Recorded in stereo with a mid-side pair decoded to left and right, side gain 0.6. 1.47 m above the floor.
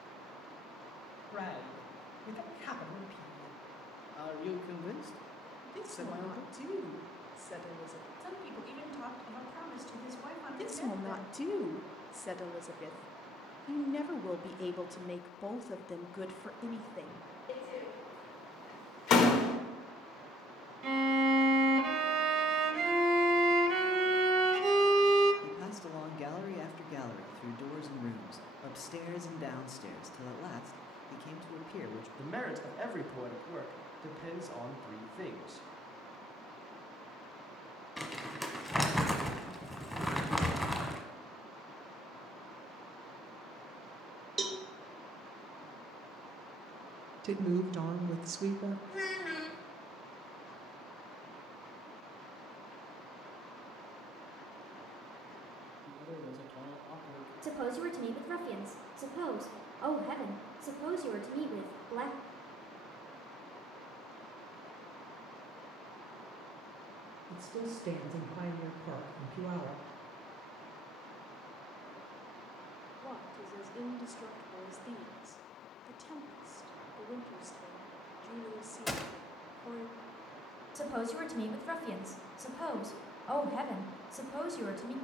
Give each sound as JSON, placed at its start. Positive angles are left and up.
{"t": 1.3, "sound": "a man speaking", "azimuth_deg": 60, "distance_m": 0.9}
{"t": 4.2, "sound": "a man speaking", "azimuth_deg": 50, "distance_m": 0.6}
{"t": 5.6, "sound": "a woman speaking", "azimuth_deg": 15, "distance_m": 0.9}
{"t": 8.2, "sound": "a woman speaking", "azimuth_deg": 0, "distance_m": 1.0}
{"t": 10.5, "sound": "a woman speaking", "azimuth_deg": 20, "distance_m": 0.5}
{"t": 17.5, "sound": "a door slam", "azimuth_deg": 60, "distance_m": 0.8}
{"t": 20.8, "sound": "a violin", "azimuth_deg": -50, "distance_m": 0.7}
{"t": 25.4, "sound": "a man speaking", "azimuth_deg": 50, "distance_m": 0.6}
{"t": 32.2, "sound": "a man speaking", "azimuth_deg": -10, "distance_m": 0.9}
{"t": 38.0, "sound": "crumpling", "azimuth_deg": 5, "distance_m": 1.2}
{"t": 44.4, "sound": "a cowbell", "azimuth_deg": -25, "distance_m": 0.7}
{"t": 47.2, "sound": "a woman speaking", "azimuth_deg": -55, "distance_m": 0.5}
{"t": 48.9, "sound": "a child speaking", "azimuth_deg": 35, "distance_m": 0.9}
{"t": 55.9, "sound": "a man speaking", "azimuth_deg": 35, "distance_m": 0.9}
{"t": 57.4, "sound": "a woman speaking", "azimuth_deg": -60, "distance_m": 0.6}
{"t": 67.3, "sound": "a woman speaking", "azimuth_deg": -70, "distance_m": 0.7}
{"t": 73.0, "sound": "a woman speaking", "azimuth_deg": 10, "distance_m": 0.8}
{"t": 78.9, "sound": "a gunshot", "azimuth_deg": 10, "distance_m": 1.0}
{"t": 80.8, "sound": "a woman speaking", "azimuth_deg": 10, "distance_m": 1.1}